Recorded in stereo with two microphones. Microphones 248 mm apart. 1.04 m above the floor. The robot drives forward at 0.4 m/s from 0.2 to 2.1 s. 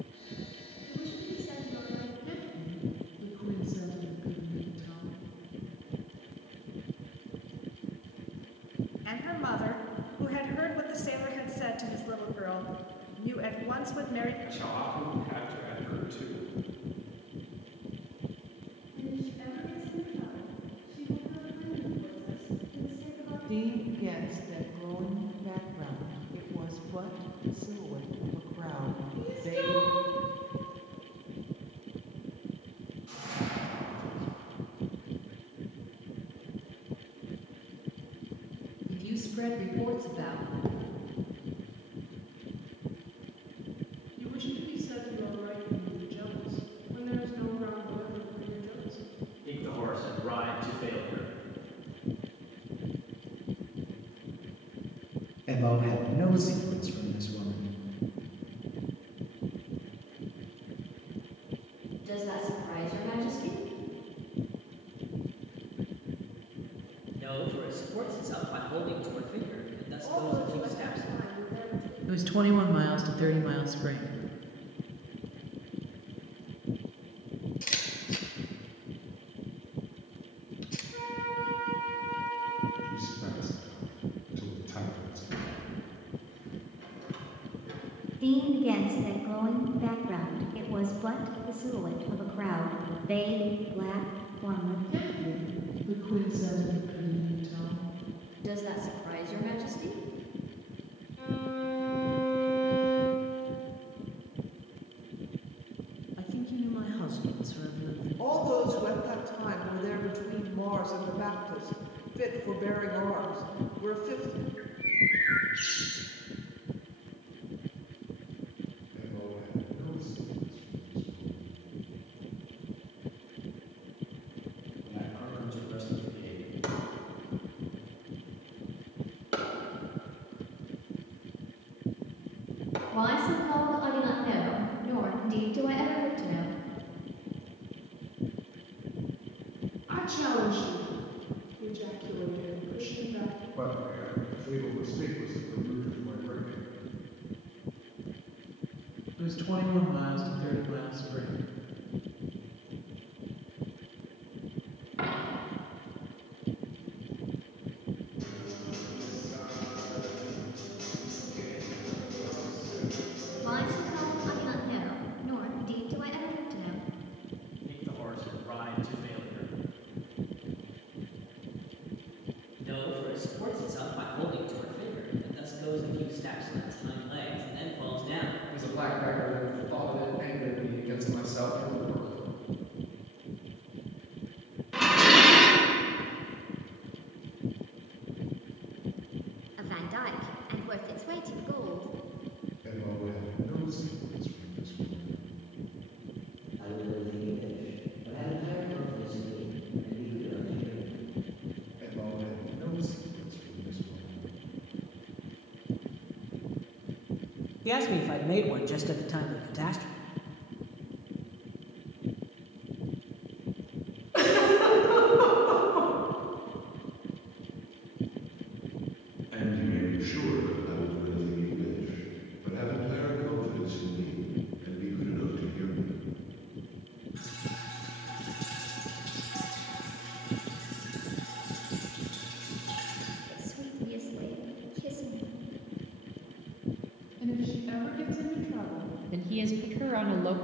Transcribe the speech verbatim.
Would you please send your director? The Queen certainly couldn't be told. And her mother, who had heard what the sailor had said to his little girl, knew at once what Mary... I shall often have to add her too. And if she ever gets in trouble, she will feel kindly towards us for the sake of our... Seen against that glowing background, it was but the silhouette of a crowd. They... If you spread reports about... You wish to be said to know right when you be jealous, when there is no ground whatever for your jealousy. Take the horse and ride to failure. Emo had no secrets from this woman. Does that surprise your Majesty? No, for it supports itself by holding to her finger, and thus goes a few steps. It was twenty-one miles to thirty Mile Spring. It was fast until the tide was gone. Seen against that glowing background, it was but the silhouette of a crowd, vague, black, formless. The Queen certainly couldn't be told. Does that surprise your Majesty? I think you knew my husband, Sir Evelyn. All those who at that time were there between Mars and the Baptist, fit for bearing arms, were a fifth. Why so called I do not know, nor indeed do I ever hope to know. I challenge you, ejaculated, pushing back. But a fatal mistake was at the root of my breaking. It was twenty-one miles to thirty Mile Spring. Why so called I do not know, nor indeed do I ever hope to know. Take the horse and ride to failure. No, for it supports itself by holding to her finger, and thus goes a few steps on its hind legs, and then falls down. As a black beggar that followed it angered me against myself and the world. A Van Dyke, and worth its weight in gold. Emo had no secrets from this woman. I will go with you, Fish, but have entire confidence in me, and be clear on the hearing. Emo had no secrets from this woman. He asked me if I'd made one just at the time of the catastrophe. And you may be sure I will do anything you wish, but have entire confidence in me, and be good enough to hear me. But sweetly asleep, kissing me. And if she ever gets into trouble, then he has put her on a local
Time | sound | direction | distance
0.9 | a woman speaking | 70° left (ahead or behind) | 2.5 m
2.2 | a woman speaking | 60° left (ahead or behind) | 0.9 m
9.1 | a woman speaking | 60° left (ahead or behind) | 0.6 m
14.4 | a man speaking | 45° left (ahead or behind) | 2 m
18.9 | a woman speaking | 65° left (ahead or behind) | 3 m
23.5 | a woman speaking | 20° right (ahead or behind) | 0.9 m
29.1 | crying | 85° left | 3 m
33.1 | a whoosh | 70° right (ahead or behind) | 1.3 m
38.9 | a woman speaking | 55° left (ahead or behind) | 1.4 m
40.6 | a thud | 15° right (ahead or behind) | 0.6 m
44.2 | a woman speaking | 55° right (ahead or behind) | 1.5 m
49.5 | a man speaking | 55° left (ahead or behind) | 1.8 m
55.5 | a man speaking | 40° left (ahead or behind) | 1.1 m
62.0 | a woman speaking | 65° left (ahead or behind) | 2 m
67.1 | a man speaking | 35° right (ahead or behind) | 0.9 m
70.0 | a woman speaking | 50° right (ahead or behind) | 0.6 m
72.1 | a woman speaking | 60° right (ahead or behind) | 0.7 m
77.6 | a camera shutter | 35° left (ahead or behind) | 0.6 m
80.9 | a flute | 45° left (ahead or behind) | 1.3 m
82.8 | a man speaking | 10° left (ahead or behind) | 2.0 m
85.3 | a sliding door | 50° right (ahead or behind) | 1.1 m
88.2 | a woman speaking | 5° right (ahead or behind) | 1.1 m
94.9 | a woman speaking | 15° right (ahead or behind) | 1.2 m
98.4 | a woman speaking | 40° right (ahead or behind) | 0.9 m
101.2 | a violin | 40° left (ahead or behind) | 1.0 m
106.2 | a woman speaking | 60° left (ahead or behind) | 0.7 m
108.2 | a woman speaking | 40° left (ahead or behind) | 0.9 m
114.6 | a bird | 80° left | 0.8 m
118.9 | a man speaking | 60° left (ahead or behind) | 2.5 m
124.8 | a man speaking | 25° left (ahead or behind) | 1.9 m
126.6 | chopping | 50° right (ahead or behind) | 1.0 m
132.9 | a woman speaking | 30° left (ahead or behind) | 1.9 m
139.9 | a woman speaking | 70° right (ahead or behind) | 2.0 m
143.6 | a man speaking | 5° right (ahead or behind) | 1.1 m
149.2 | a woman speaking | 70° left (ahead or behind) | 2.0 m
155.0 | a dropped coin | 50° right (ahead or behind) | 1.7 m
158.2 | a guitar | 5° left (ahead or behind) | 2.5 m
163.4 | a woman speaking | 70° left (ahead or behind) | 0.9 m
167.7 | a man speaking | 10° left (ahead or behind) | 1.6 m
172.6 | a man speaking | 65° left (ahead or behind) | 2.5 m
178.5 | a man speaking | 75° left (ahead or behind) | 3 m
184.7 | dishes clattering | centre (ahead or behind) | 0.5 m
189.6 | a woman speaking | 50° right (ahead or behind) | 0.6 m
192.6 | a man speaking | 55° left (ahead or behind) | 3 m
196.6 | a man speaking | 35° left (ahead or behind) | 2.5 m
201.8 | a man speaking | 10° left (ahead or behind) | 2.5 m
207.7 | a man speaking | 15° left (ahead or behind) | 0.6 m
214.1 | a giggle | 10° left (ahead or behind) | 2.0 m
219.3 | a man speaking | 25° left (ahead or behind) | 3 m
220.7 | a man speaking | 85° left | 3 m
227.2 | dripping | 60° left (ahead or behind) | 2 m
233.3 | a woman speaking | 40° right (ahead or behind) | 0.8 m
237.2 | a woman speaking | 20° left (ahead or behind) | 1.3 m
239.1 | a woman speaking | 30° right (ahead or behind) | 0.6 m